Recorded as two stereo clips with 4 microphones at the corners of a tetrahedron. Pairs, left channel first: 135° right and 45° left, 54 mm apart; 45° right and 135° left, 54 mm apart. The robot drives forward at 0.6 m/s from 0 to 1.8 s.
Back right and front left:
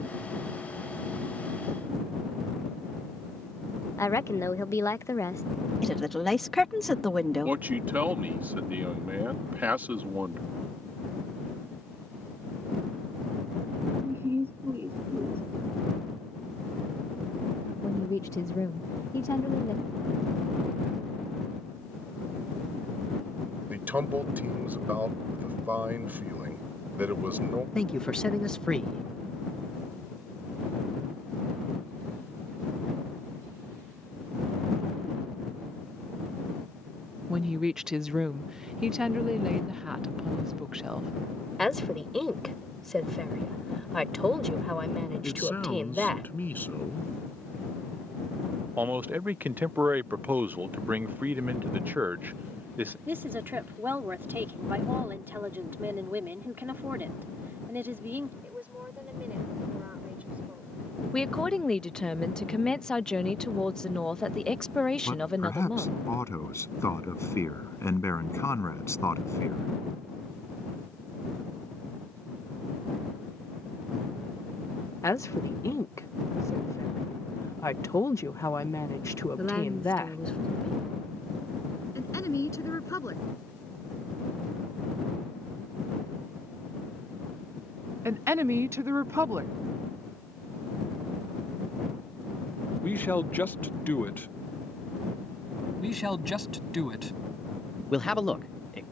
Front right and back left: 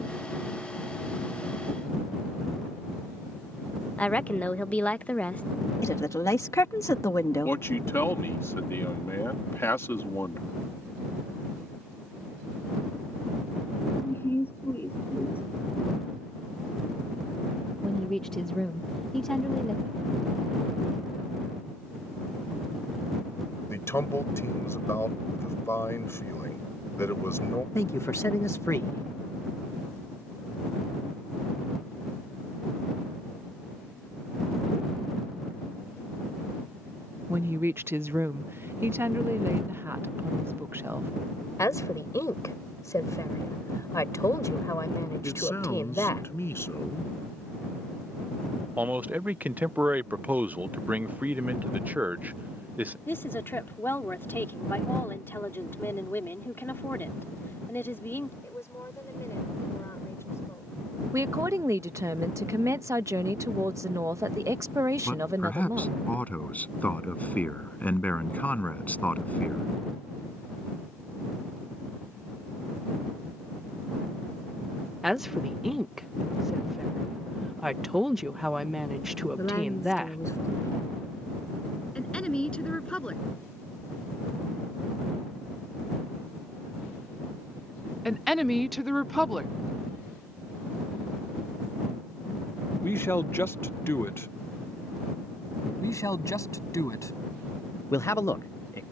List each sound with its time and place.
4.0 s a woman speaking: 105° right
5.8 s a woman speaking: 50° right
7.4 s a man speaking: 10° right
14.0 s a woman speaking: straight ahead
17.8 s a woman speaking: 125° right
23.7 s a man speaking: 10° right
27.8 s a man speaking: 60° right
37.3 s a woman speaking: 120° left
41.6 s a woman speaking: 50° right
45.2 s a man speaking: 80° right
48.8 s a man speaking: 90° left
53.1 s a woman speaking: 5° right
58.4 s a woman speaking: 15° right
61.1 s a woman speaking: 150° left
65.0 s a man speaking: 105° right
75.0 s a woman speaking: 140° right
79.4 s a woman speaking: 65° right
82.0 s a woman speaking: 115° right
88.0 s a woman speaking: 45° left
92.8 s a man speaking: 80° right
95.8 s a man speaking: 40° right
97.9 s a man speaking: 55° right